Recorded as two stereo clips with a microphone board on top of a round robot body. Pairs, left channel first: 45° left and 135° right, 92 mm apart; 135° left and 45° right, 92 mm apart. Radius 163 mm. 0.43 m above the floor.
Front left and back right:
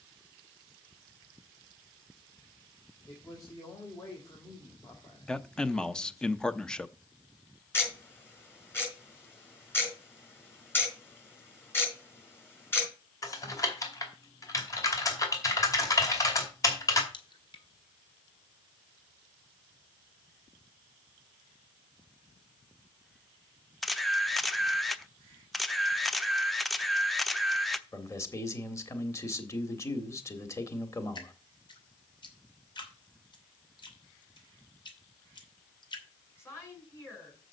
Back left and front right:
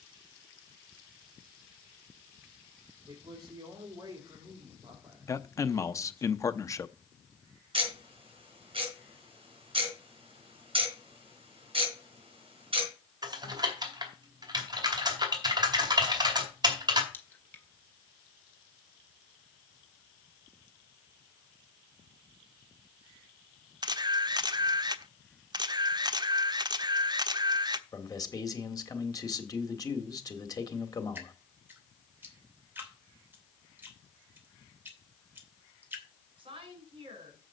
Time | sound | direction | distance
3.1 | a man speaking | 5° right | 2.5 m
5.3 | a man speaking | 120° left | 0.9 m
7.7 | ticking | 20° right | 5 m
13.2 | typing on a keyboard | 5° right | 2.5 m
17.1 | a crack | 65° left | 1.7 m
23.8 | a camera shutter | 45° right | 0.9 m
27.9 | a man speaking | 95° left | 2.0 m
31.1 | dripping | 20° left | 2.5 m
36.4 | a woman speaking | 20° right | 5.5 m